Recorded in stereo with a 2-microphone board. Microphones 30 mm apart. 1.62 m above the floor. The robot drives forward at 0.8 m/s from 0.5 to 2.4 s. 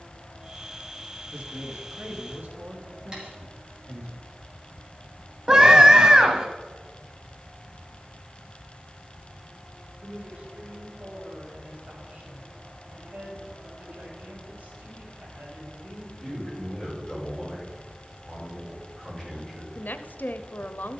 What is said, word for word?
Just a little crazy. What's going on? Let me see. Through extreme horror and astonishment, the head of the gigantic sea cat is being huge. I mean, they're double-like, armable, truncated shape. The next day, for a long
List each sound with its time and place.
1.3 s a man speaking: 85° right, 2.5 m; by 4.1 s 75° right (ahead or behind), 2.5 m
3.1 s tapping: 25° right (ahead or behind), 4.5 m
5.5 s a scream: 40° right (ahead or behind), 0.7 m
10.0 s a woman speaking: 80° right, 3.5 m
16.2 s a man speaking: 15° right (ahead or behind), 5.5 m
19.8 s a woman speaking: 85° left, 0.7 m